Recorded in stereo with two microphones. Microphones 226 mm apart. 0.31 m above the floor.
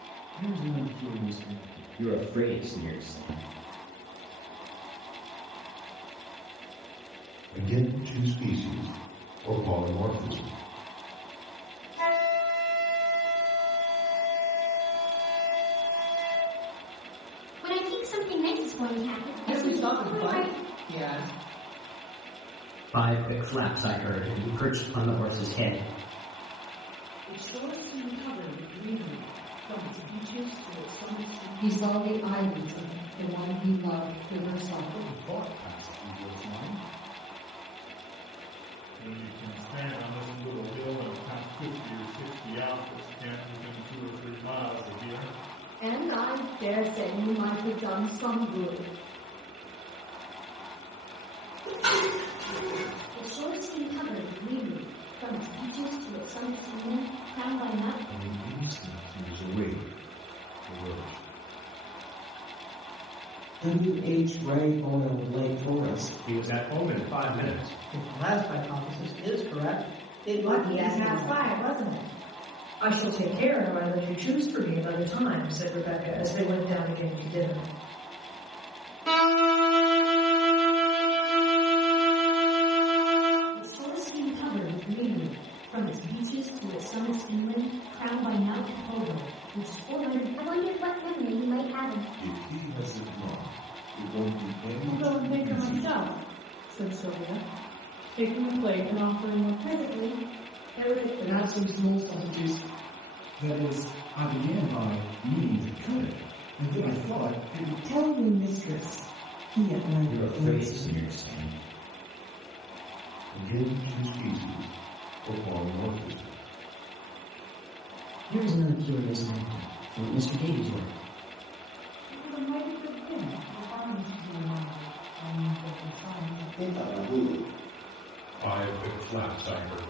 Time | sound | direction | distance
0.4 | a man speaking | 10° right (ahead or behind) | 0.8 m
2.0 | a man speaking | 20° right (ahead or behind) | 0.9 m
7.5 | a man speaking | 20° right (ahead or behind) | 1.6 m
12.0 | a flute | 50° left (ahead or behind) | 0.8 m
17.6 | a woman speaking | centre (ahead or behind) | 1.9 m
19.5 | a man speaking | 20° right (ahead or behind) | 1.0 m
22.9 | a man speaking | 10° left (ahead or behind) | 1.3 m
27.3 | a woman speaking | 20° left (ahead or behind) | 1.4 m
31.6 | a woman speaking | 20° left (ahead or behind) | 1.8 m
34.9 | a man speaking | 5° left (ahead or behind) | 1.1 m
39.0 | a man speaking | 55° left (ahead or behind) | 1.6 m
45.8 | a woman speaking | 30° left (ahead or behind) | 1.1 m
51.6 | dishes clattering | 30° left (ahead or behind) | 1.5 m
53.1 | a woman speaking | 15° right (ahead or behind) | 1.9 m
58.1 | a man speaking | 5° right (ahead or behind) | 0.9 m
63.6 | a woman speaking | 15° right (ahead or behind) | 1.9 m
66.2 | a man speaking | 20° left (ahead or behind) | 1.0 m
67.9 | a man speaking | centre (ahead or behind) | 0.9 m
70.4 | a woman speaking | 30° left (ahead or behind) | 1.0 m
72.8 | a woman speaking | 40° left (ahead or behind) | 1.5 m
79.1 | a violin | 5° left (ahead or behind) | 0.6 m
83.5 | a woman speaking | 15° right (ahead or behind) | 2.0 m
90.4 | a woman speaking | 10° left (ahead or behind) | 1.0 m
92.2 | a man speaking | 25° left (ahead or behind) | 0.9 m
94.9 | a woman speaking | 25° right (ahead or behind) | 0.9 m
99.6 | a woman speaking | 25° right (ahead or behind) | 1.4 m
101.2 | a woman speaking | 20° left (ahead or behind) | 1.8 m
103.4 | a man speaking | 45° left (ahead or behind) | 2.0 m
107.8 | a woman speaking | 35° right (ahead or behind) | 1.9 m
110.1 | a man speaking | 20° right (ahead or behind) | 1.2 m
113.3 | a man speaking | 35° left (ahead or behind) | 1.7 m
118.3 | a man speaking | 5° left (ahead or behind) | 1.8 m
122.1 | a woman speaking | 5° right (ahead or behind) | 1.7 m
126.6 | a man speaking | 15° left (ahead or behind) | 0.9 m
128.4 | a man speaking | 40° left (ahead or behind) | 1.6 m